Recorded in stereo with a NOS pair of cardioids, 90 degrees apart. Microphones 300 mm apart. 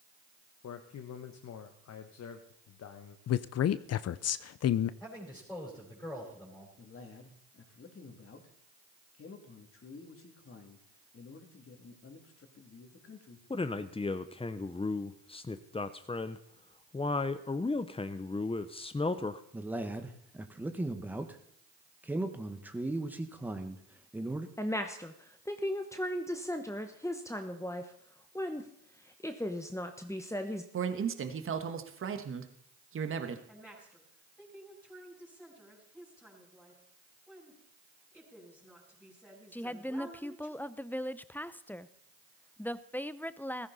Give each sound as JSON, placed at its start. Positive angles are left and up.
{"t": 0.6, "sound": "a man speaking", "azimuth_deg": 60, "distance_m": 1.3}
{"t": 3.3, "sound": "a man speaking", "azimuth_deg": 55, "distance_m": 0.6}
{"t": 5.0, "sound": "a man speaking", "azimuth_deg": 5, "distance_m": 5.0}
{"t": 6.8, "sound": "a man speaking", "azimuth_deg": 45, "distance_m": 3.0}
{"t": 13.5, "sound": "a man speaking", "azimuth_deg": 20, "distance_m": 0.7}
{"t": 19.5, "sound": "a man speaking", "azimuth_deg": -5, "distance_m": 1.4}
{"t": 24.6, "sound": "a woman speaking", "azimuth_deg": 10, "distance_m": 1.1}
{"t": 30.7, "sound": "a man speaking", "azimuth_deg": -40, "distance_m": 1.5}
{"t": 33.5, "sound": "a woman speaking", "azimuth_deg": 5, "distance_m": 5.5}
{"t": 39.5, "sound": "a woman speaking", "azimuth_deg": 5, "distance_m": 0.7}